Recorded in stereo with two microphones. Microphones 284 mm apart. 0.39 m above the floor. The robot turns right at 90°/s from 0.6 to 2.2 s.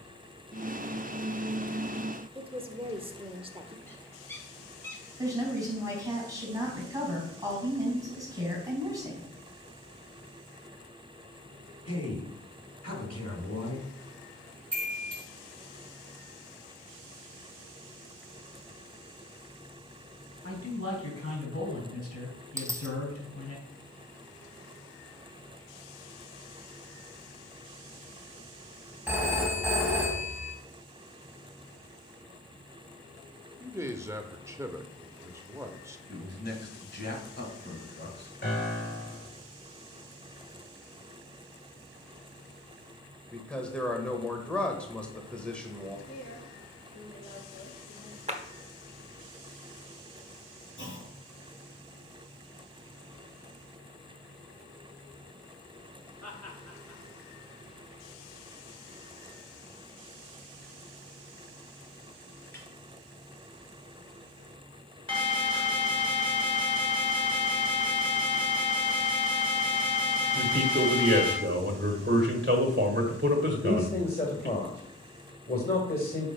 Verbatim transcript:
It was very strange that it... There's no reason why cats should not recover. All he needs is care and nursing. Hey, have a care, boy. I do like your kind of bowling, mister, he observed when it... Two days after Chivik, his wife, he was next jacked up from the bus. Because there are no more drugs, must the physician warn. Peeked over the edge, though, and heard Pershing tell the farmer to put up his gun. These things set apart. Was not this simple?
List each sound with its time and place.
2.4 s a woman speaking: 20° right (ahead or behind), 0.8 m
3.9 s a bird: 10° left (ahead or behind), 1.8 m
5.2 s a woman speaking: 15° right (ahead or behind), 2.5 m
11.9 s a man speaking: 70° left (ahead or behind), 3 m
14.7 s a chime: 65° left (ahead or behind), 5.5 m
20.4 s a man speaking: 60° left (ahead or behind), 4 m
22.6 s a dropped coin: 10° right (ahead or behind), 0.9 m
29.1 s a phone ringing: 5° right (ahead or behind), 2 m
33.6 s a man speaking: 10° right (ahead or behind), 0.8 m
36.1 s a man speaking: 40° left (ahead or behind), 2.5 m
38.4 s a piano: 40° left (ahead or behind), 2 m
43.3 s a man speaking: 5° left (ahead or behind), 1.3 m
46.1 s a woman speaking: 80° left, 5 m
48.3 s a clap: 25° right (ahead or behind), 1.1 m
50.8 s a clunk: 50° left (ahead or behind), 3 m
56.2 s laughter: 75° left (ahead or behind), 4.5 m
62.5 s a snare drum: 10° left (ahead or behind), 3 m
65.1 s an alarm: 20° right (ahead or behind), 2.0 m
70.3 s a man speaking: 45° right (ahead or behind), 1.6 m
73.5 s a man speaking: 35° left (ahead or behind), 1.9 m